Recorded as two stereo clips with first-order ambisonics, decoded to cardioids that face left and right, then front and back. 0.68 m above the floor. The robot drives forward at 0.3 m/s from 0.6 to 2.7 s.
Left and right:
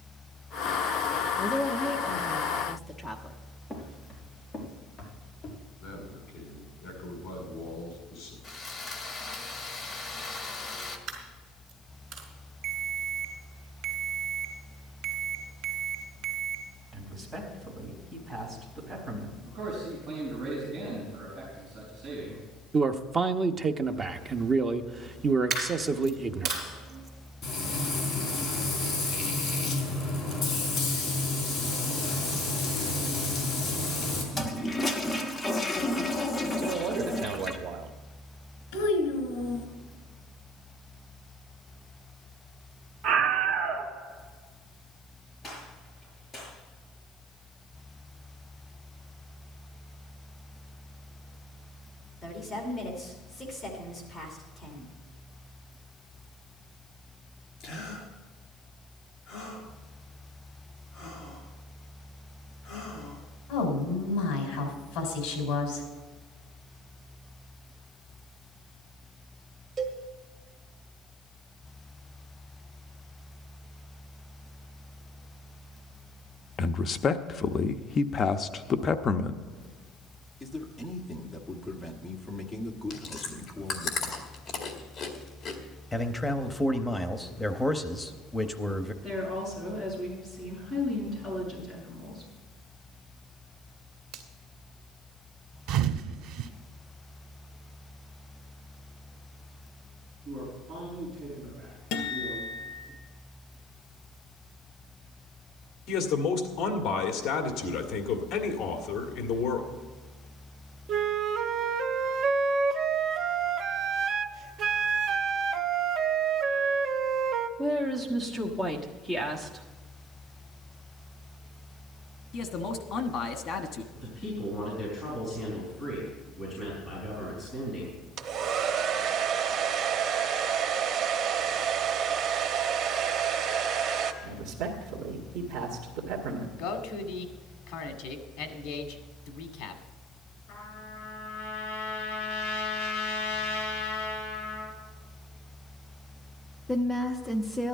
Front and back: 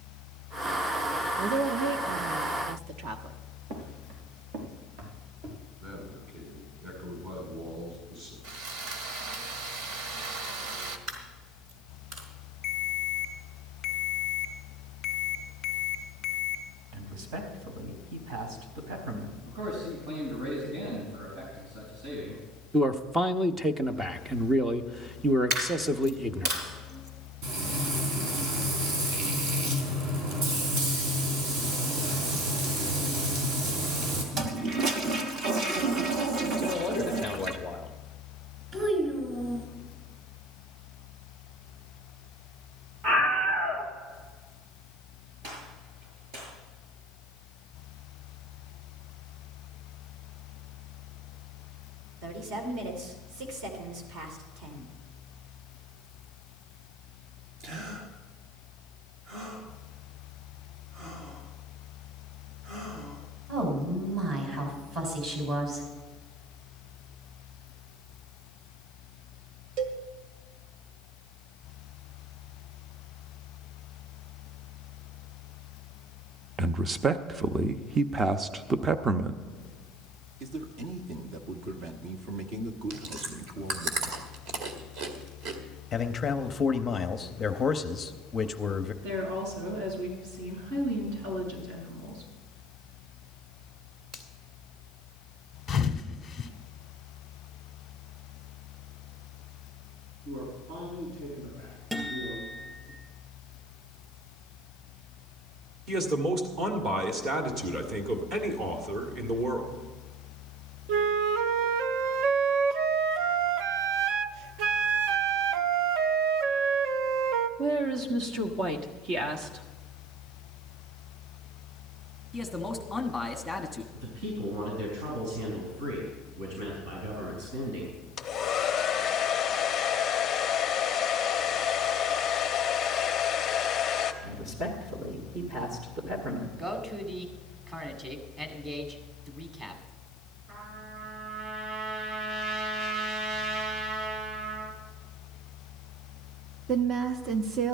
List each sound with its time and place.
1.4 s a woman speaking: 175° left, 0.9 m
3.7 s footsteps: straight behind, 5 m; by 5.5 s 160° left, 6.5 m
5.8 s a man speaking: 140° left, 7 m
8.4 s sawing: 170° left, 1.6 m
11.1 s a dropped coin: 135° right, 4 m
12.6 s a ringtone: 60° right, 1.7 m
16.9 s a man speaking: 170° right, 3.5 m
19.4 s a man speaking: 155° right, 4.5 m
22.7 s a man speaking: 110° right, 0.6 m
25.5 s a dropped coin: 145° right, 4 m
27.4 s frying: 160° left, 4 m
34.3 s a toilet flushing: 165° left, 1.2 m
36.6 s a man speaking: 85° right, 1.3 m
38.7 s a child speaking: 105° left, 3 m
43.0 s a scream: 125° right, 1.7 m
45.4 s a gunshot: 170° left, 7 m
52.2 s a woman speaking: 165° left, 2.5 m
57.6 s a gasp: 155° left, 6.5 m
63.5 s a woman speaking: 130° left, 4.5 m
69.8 s a cowbell: 155° right, 1.8 m
76.6 s a man speaking: 130° left, 0.5 m
80.4 s a man speaking: 175° left, 1.4 m
82.9 s chewing: 155° left, 2 m
85.9 s a man speaking: 15° left, 0.7 m
89.0 s a woman speaking: 175° left, 7 m
94.1 s a finger snap: 105° right, 2.5 m
95.7 s a thud: 75° right, 1.0 m
100.2 s a man speaking: 150° right, 5.5 m
101.9 s a guitar: 100° left, 2.5 m
105.9 s a man speaking: 130° left, 1.7 m
110.9 s a flute: 145° right, 0.6 m
117.6 s a woman speaking: 170° right, 1.5 m
122.3 s a man speaking: 80° left, 1.2 m
123.9 s a man speaking: straight behind, 5 m
128.2 s a hair dryer: 60° right, 0.9 m
134.2 s a man speaking: 115° right, 2.0 m
136.6 s a man speaking: 110° left, 2 m
140.5 s a trumpet: 130° left, 7.5 m
146.7 s a woman speaking: 165° left, 0.6 m